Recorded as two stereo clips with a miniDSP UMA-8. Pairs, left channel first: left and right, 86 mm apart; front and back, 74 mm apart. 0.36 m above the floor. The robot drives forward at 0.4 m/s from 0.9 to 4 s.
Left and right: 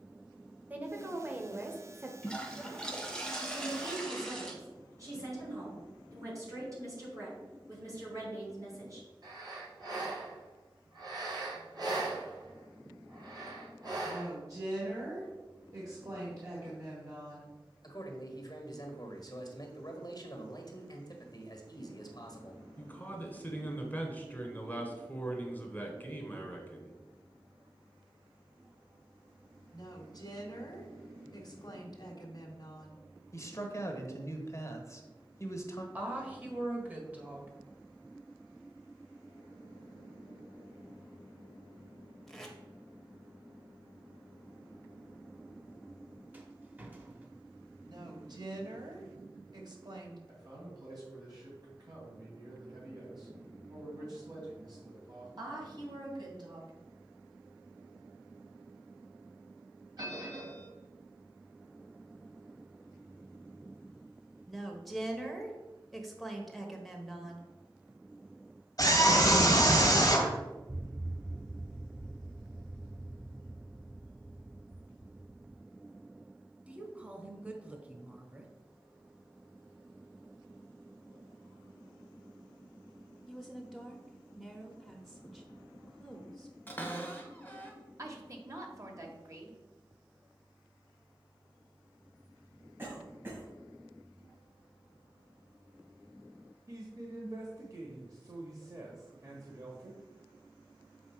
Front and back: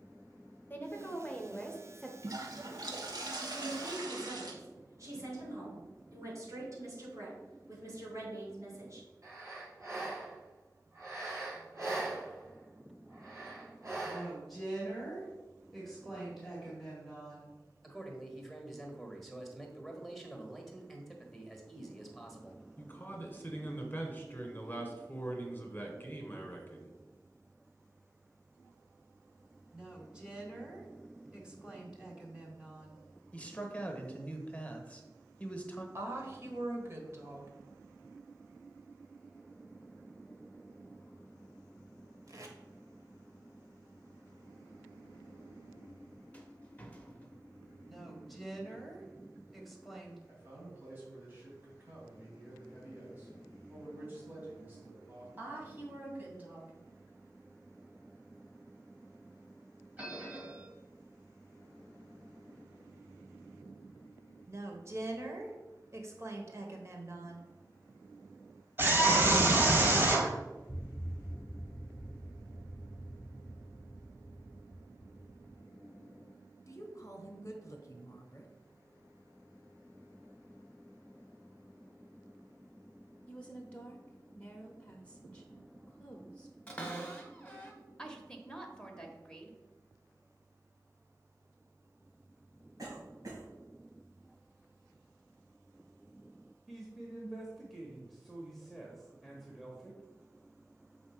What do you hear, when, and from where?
0.7 s a woman speaking: 35° right, 1.0 m; by 2.1 s 90° right, 0.9 m
2.2 s a toilet flushing: 165° left, 0.8 m; by 4.5 s 175° left, 1.4 m
3.5 s a woman speaking: 135° right, 3.5 m
9.2 s breathing: 130° right, 3 m
14.0 s a woman speaking: 85° right, 1.8 m
17.8 s a man speaking: 85° left, 1.3 m
22.8 s a man speaking: 35° left, 1.3 m
29.7 s a woman speaking: 105° left, 1.4 m
33.3 s a man speaking: 60° left, 1.1 m
36.0 s a woman speaking: 150° right, 1.4 m
42.3 s tape being pulled: 175° left, 1.1 m
46.3 s a rattle: 45° right, 0.9 m
47.8 s a woman speaking: 90° right, 1.5 m
50.3 s a man speaking: 120° right, 3 m
55.4 s a woman speaking: 120° right, 2.5 m
60.0 s a bell: 115° right, 2.5 m
64.5 s a woman speaking: straight behind, 1.1 m
68.8 s a scream: 125° left, 1.6 m
70.7 s an explosion: 20° right, 0.5 m
76.7 s a woman speaking: 20° right, 1.2 m
83.3 s a woman speaking: 10° right, 0.8 m
86.7 s a cupboard door: 45° left, 1.3 m
88.0 s a woman speaking: 70° right, 1.1 m
92.8 s a cough: 150° right, 1.9 m
96.7 s a man speaking: 90° right, 1.1 m